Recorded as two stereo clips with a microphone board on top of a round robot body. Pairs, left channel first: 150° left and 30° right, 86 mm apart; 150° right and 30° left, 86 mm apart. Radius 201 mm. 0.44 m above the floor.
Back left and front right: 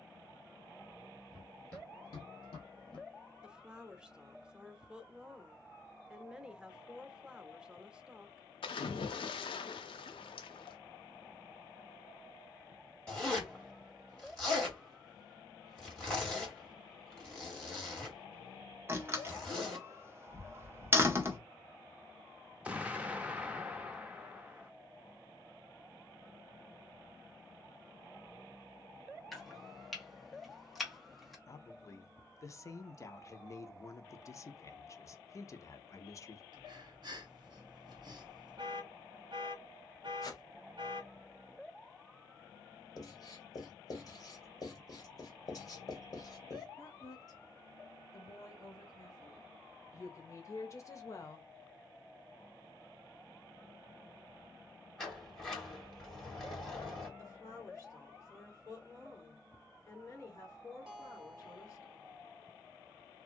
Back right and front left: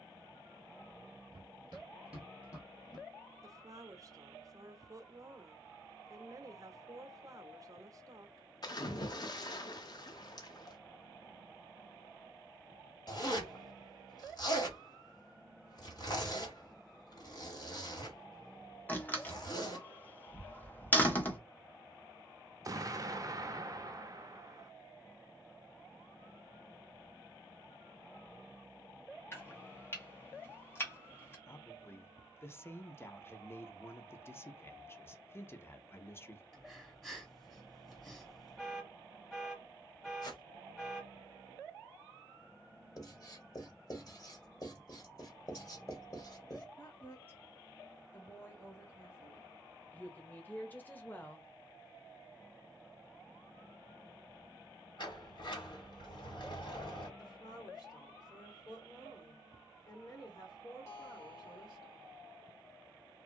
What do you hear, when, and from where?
1.3 s running footsteps: 50° left, 0.8 m; by 3.1 s 170° left, 0.9 m
3.4 s a woman speaking: 45° left, 0.9 m
8.6 s a splash: 170° left, 0.5 m
13.1 s a zipper: 130° right, 2 m
18.9 s a door slam: 85° right, 1.2 m
22.6 s an explosion: 35° left, 0.9 m
29.3 s chopping: 120° right, 1.5 m
31.5 s a woman speaking: 170° left, 0.9 m
36.5 s breathing: 60° right, 1.9 m
38.6 s an alarm: 65° right, 1.7 m
40.2 s a whoosh: 175° right, 1.5 m
43.0 s writing: 175° left, 1.6 m
46.8 s a woman speaking: 155° left, 1.5 m
49.9 s a woman speaking: 155° left, 1.2 m
55.0 s a sliding door: 125° right, 2 m
57.2 s a woman speaking: 160° right, 1.6 m
60.9 s a guitar: 110° right, 1.9 m